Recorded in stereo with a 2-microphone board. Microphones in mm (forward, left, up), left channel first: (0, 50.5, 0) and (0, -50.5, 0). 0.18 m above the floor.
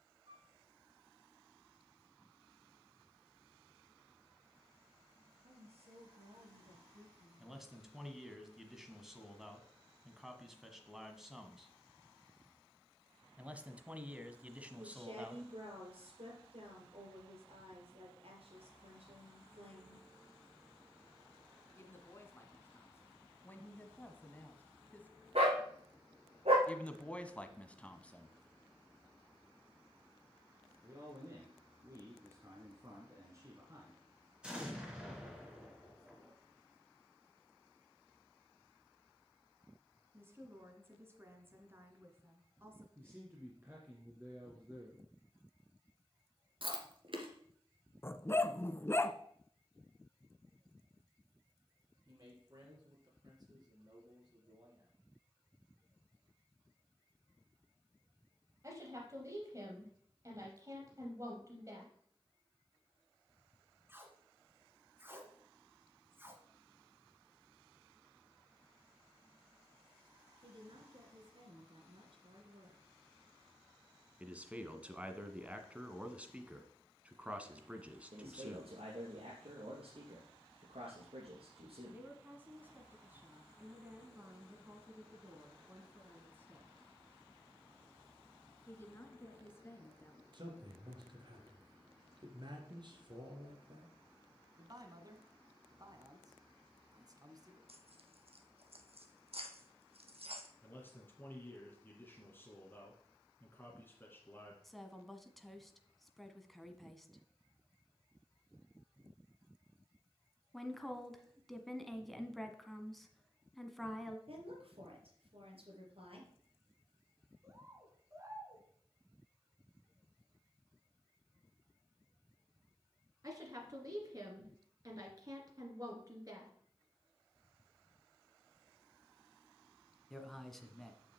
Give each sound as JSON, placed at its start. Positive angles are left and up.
{"t": 0.3, "sound": "a piano", "side_deg": -85, "distance_m": 5.5}
{"t": 5.4, "sound": "a woman speaking", "side_deg": -75, "distance_m": 5.0}
{"t": 7.4, "sound": "a man speaking", "side_deg": -5, "distance_m": 1.3}
{"t": 13.4, "sound": "a man speaking", "side_deg": -10, "distance_m": 1.0}
{"t": 14.8, "sound": "a woman speaking", "side_deg": -70, "distance_m": 4.0}
{"t": 21.8, "sound": "a woman speaking", "side_deg": 25, "distance_m": 2.0}
{"t": 23.4, "sound": "a woman speaking", "side_deg": 20, "distance_m": 1.4}
{"t": 25.4, "sound": "a dog barking", "side_deg": -75, "distance_m": 4.0}
{"t": 26.7, "sound": "a woman speaking", "side_deg": 15, "distance_m": 1.1}
{"t": 30.8, "sound": "a man speaking", "side_deg": -30, "distance_m": 2.0}
{"t": 34.4, "sound": "an explosion", "side_deg": -10, "distance_m": 2.5}
{"t": 40.1, "sound": "a woman speaking", "side_deg": -20, "distance_m": 2.5}
{"t": 43.0, "sound": "a man speaking", "side_deg": -20, "distance_m": 2.0}
{"t": 46.6, "sound": "chewing", "side_deg": -55, "distance_m": 2.0}
{"t": 48.0, "sound": "a dog barking", "side_deg": 25, "distance_m": 0.7}
{"t": 52.1, "sound": "a man speaking", "side_deg": -40, "distance_m": 3.5}
{"t": 58.6, "sound": "a woman speaking", "side_deg": -30, "distance_m": 4.5}
{"t": 63.9, "sound": "tape being pulled", "side_deg": -20, "distance_m": 2.0}
{"t": 70.4, "sound": "a woman speaking", "side_deg": -55, "distance_m": 2.5}
{"t": 74.2, "sound": "a man speaking", "side_deg": -10, "distance_m": 1.4}
{"t": 78.1, "sound": "a man speaking", "side_deg": -75, "distance_m": 3.5}
{"t": 81.9, "sound": "a woman speaking", "side_deg": -20, "distance_m": 1.4}
{"t": 88.7, "sound": "a woman speaking", "side_deg": 25, "distance_m": 1.8}
{"t": 90.3, "sound": "a man speaking", "side_deg": -50, "distance_m": 3.5}
{"t": 94.6, "sound": "a man speaking", "side_deg": -35, "distance_m": 1.5}
{"t": 97.7, "sound": "tearing paper", "side_deg": -75, "distance_m": 1.4}
{"t": 100.6, "sound": "a man speaking", "side_deg": 20, "distance_m": 2.0}
{"t": 104.6, "sound": "a woman speaking", "side_deg": 0, "distance_m": 1.2}
{"t": 110.5, "sound": "a woman speaking", "side_deg": 0, "distance_m": 1.4}
{"t": 114.3, "sound": "a woman speaking", "side_deg": -65, "distance_m": 4.5}
{"t": 117.4, "sound": "a bird", "side_deg": -30, "distance_m": 2.0}
{"t": 123.2, "sound": "a woman speaking", "side_deg": -35, "distance_m": 3.0}
{"t": 130.1, "sound": "a man speaking", "side_deg": 5, "distance_m": 1.4}